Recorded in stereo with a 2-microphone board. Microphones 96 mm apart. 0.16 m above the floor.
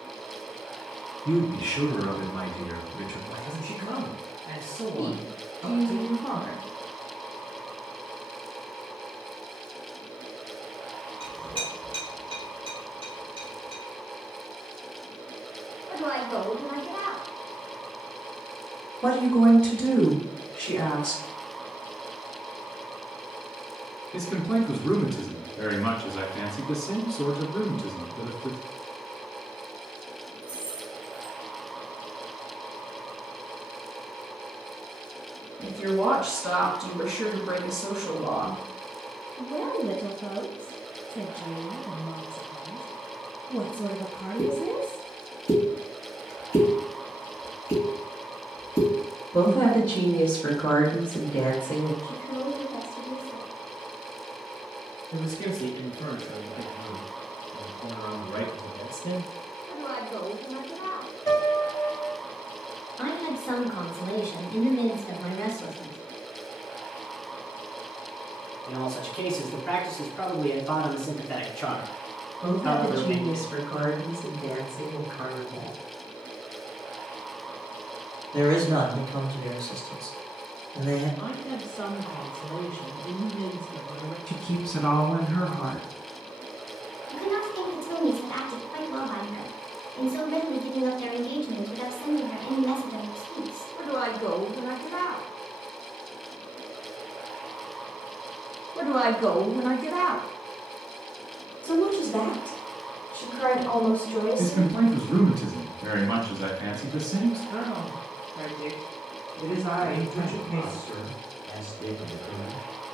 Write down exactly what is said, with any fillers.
You'd be sure of it, my dear. Richard, why doesn't she come? And so on. Up to your father. Where do I go till I get out? What are you going to do? She asked. His complaint was rheumatism, very much as I fancied the same sort of rheumatism that afflicted. If your watch stopped, you were sure to break a social law. Well, little folks, said Julia and Maud's friend, what sort of a party is this? Both had a genius for gardens and dancing. There was scarcely any furniture in the big room. In the corner on the right was a bedstead. Where do I go to knock it out? I had some consolation in the midst of my restlessness. In all such cases, the practice is probably at bottom a sympathetic charm. Both had a genius for gardens and dancing and carnival. There is none who come to their assistance. And they had I had some consolation in the midst of my She keeps it all in her heart. You could not think the Tomies had acted quite well by her, in so readily giving up their engagement without sending her any message of excuse. Where do I go when I get out? Where do I go when I get out? So much as that? She cried almost joyously. His complaint was rheumatism, very much as I fancied the same. Oh, cried Dick. It is I, Richard Master, as David the Colonel.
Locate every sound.
1.2 s a man speaking: 5° left (ahead or behind), 1.5 m
3.3 s a man speaking: 40° right (ahead or behind), 1.5 m
5.0 s a woman speaking: 30° left (ahead or behind), 1.8 m
11.2 s a clink: 60° right (ahead or behind), 1.9 m
15.9 s a woman speaking: 15° right (ahead or behind), 1.3 m
19.0 s a woman speaking: 20° left (ahead or behind), 1.7 m
24.1 s a man speaking: 5° left (ahead or behind), 1.1 m
30.4 s keys jangling: 10° right (ahead or behind), 0.8 m
35.6 s a woman speaking: centre (ahead or behind), 1.6 m
39.4 s a woman speaking: 10° left (ahead or behind), 1.3 m
44.4 s a pop: 30° left (ahead or behind), 1.7 m
49.3 s a woman speaking: 15° left (ahead or behind), 1.8 m
52.0 s a woman speaking: 30° left (ahead or behind), 1.1 m
55.1 s a man speaking: 40° left (ahead or behind), 1.7 m
59.7 s a woman speaking: 35° left (ahead or behind), 1.6 m
61.3 s a piano: 40° left (ahead or behind), 0.6 m
63.0 s a woman speaking: 25° left (ahead or behind), 1.8 m
68.7 s a man speaking: 10° left (ahead or behind), 1.3 m
72.4 s a woman speaking: 30° right (ahead or behind), 1.5 m
78.3 s a man speaking: 40° right (ahead or behind), 1.6 m
81.2 s a woman speaking: 15° left (ahead or behind), 1.0 m
84.3 s a woman speaking: 5° left (ahead or behind), 1.3 m
87.1 s a woman speaking: 15° left (ahead or behind), 1.6 m
93.8 s a woman speaking: 20° left (ahead or behind), 1.9 m
98.8 s a woman speaking: 5° right (ahead or behind), 1.0 m
101.6 s a woman speaking: 15° left (ahead or behind), 1.1 m
104.4 s a man speaking: 45° right (ahead or behind), 1.9 m
107.5 s a woman speaking: 30° right (ahead or behind), 1.6 m
109.8 s a man speaking: 35° left (ahead or behind), 1.6 m